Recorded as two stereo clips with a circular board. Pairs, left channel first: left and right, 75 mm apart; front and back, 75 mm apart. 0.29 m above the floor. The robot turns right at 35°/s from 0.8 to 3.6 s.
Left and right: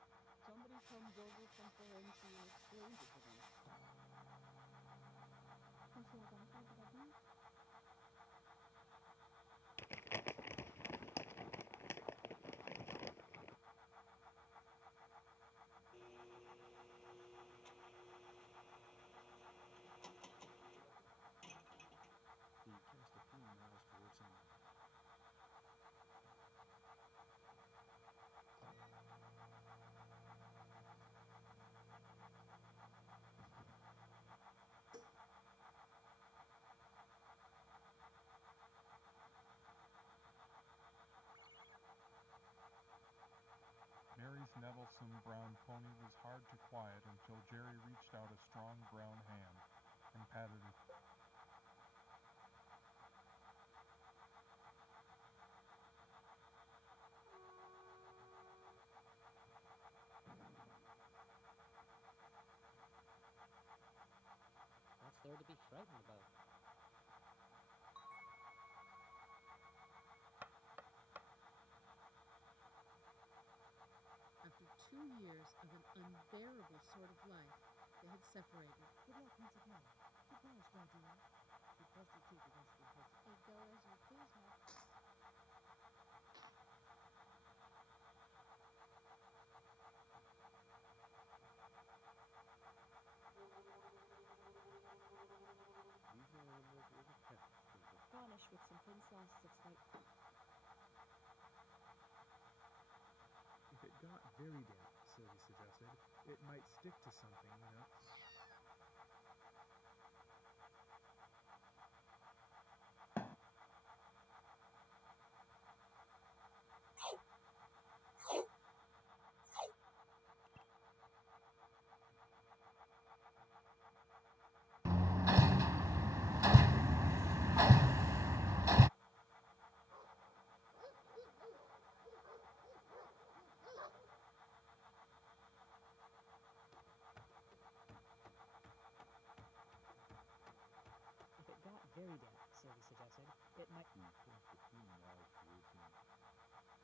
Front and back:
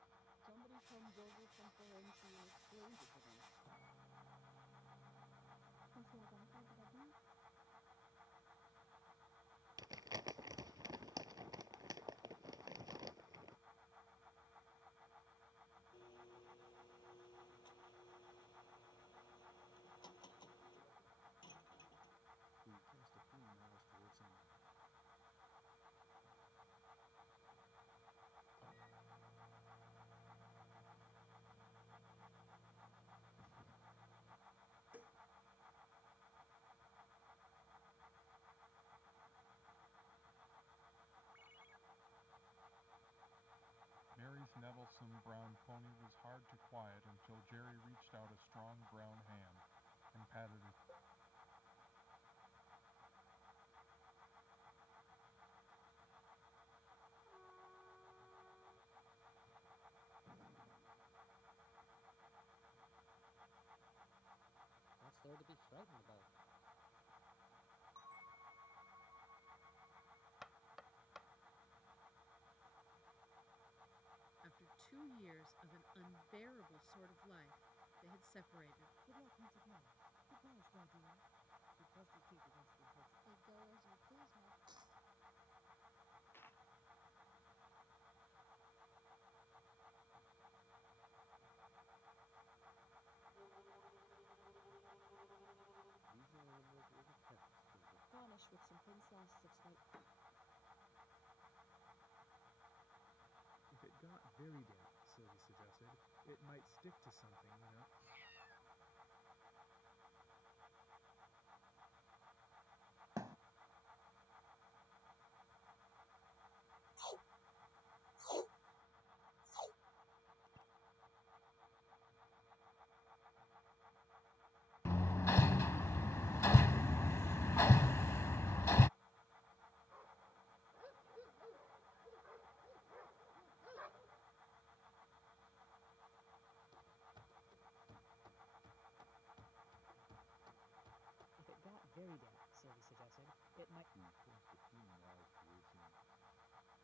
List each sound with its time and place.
0.4 s a woman speaking: 175° right; by 3.5 s 80° right
3.6 s a microwave: 65° left
6.0 s a woman speaking: 125° right
9.8 s crumpling: 145° left
15.9 s a blender: 10° left
22.6 s a man speaking: 170° right
28.6 s a microwave: 65° right
33.4 s a thud: 80° right
34.9 s dishes clattering: 110° right
41.3 s a ringtone: 115° right
44.1 s a man speaking: 130° right
50.9 s a cowbell: 65° right
57.2 s a trumpet: 95° right
60.2 s an explosion: 155° right
65.0 s a man speaking: 15° right
68.0 s a bell: 160° right
70.4 s knocking: 100° right
74.4 s a woman speaking: 85° right
79.1 s a man speaking: 125° right
83.2 s a woman speaking: 165° right
84.7 s a dropped coin: 165° left
86.3 s a dropped coin: 60° right
93.3 s a violin: 85° right
96.1 s a man speaking: 150° right
98.1 s a woman speaking: 30° right
99.9 s a piano: 90° right
103.7 s a man speaking: 45° left
108.0 s a cat meowing: 115° right
113.2 s a thud: 150° left
117.0 s tape being pulled: 15° right
120.5 s a bicycle bell: 175° right
124.8 s hammering: 50° right
129.9 s a dog barking: 110° right
136.7 s running footsteps: 170° right
141.4 s a man speaking: 135° right
143.9 s a man speaking: 145° right